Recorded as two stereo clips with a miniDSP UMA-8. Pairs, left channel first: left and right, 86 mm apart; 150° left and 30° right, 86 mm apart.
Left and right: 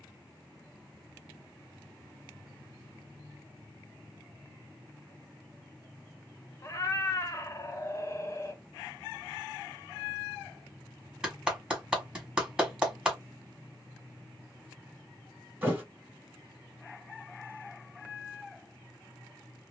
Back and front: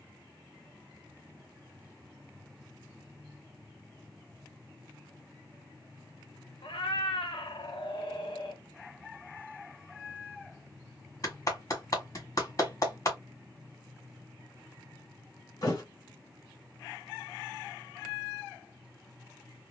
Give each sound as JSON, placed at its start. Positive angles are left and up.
{"t": 6.6, "sound": "a cat meowing", "azimuth_deg": 140, "distance_m": 0.6}
{"t": 11.2, "sound": "a clap", "azimuth_deg": -170, "distance_m": 1.2}
{"t": 15.6, "sound": "a thud", "azimuth_deg": -160, "distance_m": 1.2}